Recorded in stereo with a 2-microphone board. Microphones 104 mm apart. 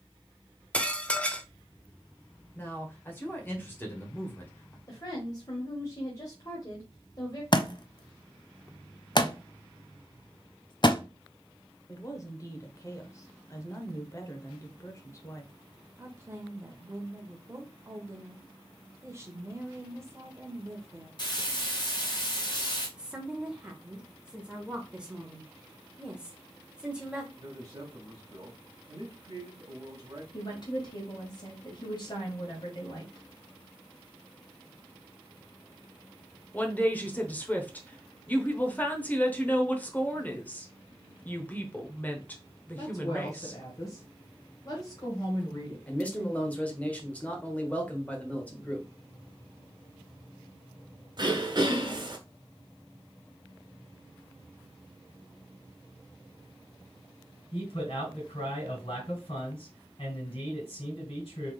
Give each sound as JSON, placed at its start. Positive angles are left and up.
{"t": 0.7, "sound": "dishes clattering", "side_deg": 10, "distance_m": 0.6}
{"t": 2.5, "sound": "a man speaking", "side_deg": 20, "distance_m": 1.4}
{"t": 4.9, "sound": "a woman speaking", "side_deg": 35, "distance_m": 1.2}
{"t": 7.5, "sound": "a thud", "side_deg": 45, "distance_m": 0.5}
{"t": 11.9, "sound": "a woman speaking", "side_deg": 30, "distance_m": 0.9}
{"t": 16.0, "sound": "a woman speaking", "side_deg": -25, "distance_m": 1.0}
{"t": 21.2, "sound": "frying", "side_deg": 50, "distance_m": 1.8}
{"t": 23.0, "sound": "a woman speaking", "side_deg": -10, "distance_m": 0.8}
{"t": 27.4, "sound": "a man speaking", "side_deg": -40, "distance_m": 1.5}
{"t": 30.3, "sound": "a woman speaking", "side_deg": 45, "distance_m": 2.0}
{"t": 36.5, "sound": "a woman speaking", "side_deg": 15, "distance_m": 0.8}
{"t": 42.8, "sound": "a woman speaking", "side_deg": 35, "distance_m": 1.6}
{"t": 45.9, "sound": "a man speaking", "side_deg": 15, "distance_m": 1.1}
{"t": 51.2, "sound": "throat clearing", "side_deg": -45, "distance_m": 1.1}
{"t": 57.5, "sound": "a man speaking", "side_deg": 60, "distance_m": 2.5}